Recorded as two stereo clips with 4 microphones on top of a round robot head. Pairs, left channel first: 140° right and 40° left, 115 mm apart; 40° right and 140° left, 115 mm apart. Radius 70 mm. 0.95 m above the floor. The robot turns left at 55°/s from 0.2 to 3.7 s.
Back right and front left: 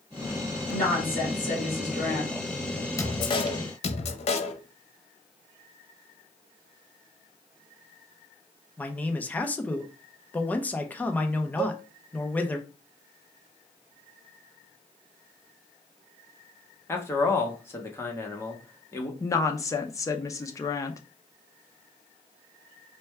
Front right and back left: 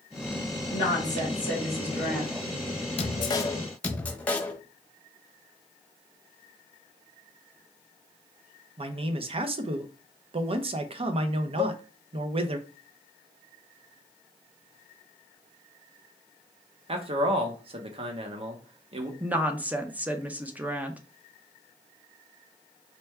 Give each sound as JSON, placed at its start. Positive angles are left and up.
{"t": 0.7, "sound": "a woman speaking", "azimuth_deg": -75, "distance_m": 2.0}
{"t": 3.0, "sound": "a man speaking", "azimuth_deg": -75, "distance_m": 0.8}
{"t": 8.8, "sound": "a man speaking", "azimuth_deg": 145, "distance_m": 0.6}
{"t": 11.6, "sound": "a cowbell", "azimuth_deg": 95, "distance_m": 1.6}
{"t": 16.9, "sound": "a man speaking", "azimuth_deg": 155, "distance_m": 0.9}
{"t": 19.2, "sound": "a woman speaking", "azimuth_deg": -160, "distance_m": 0.5}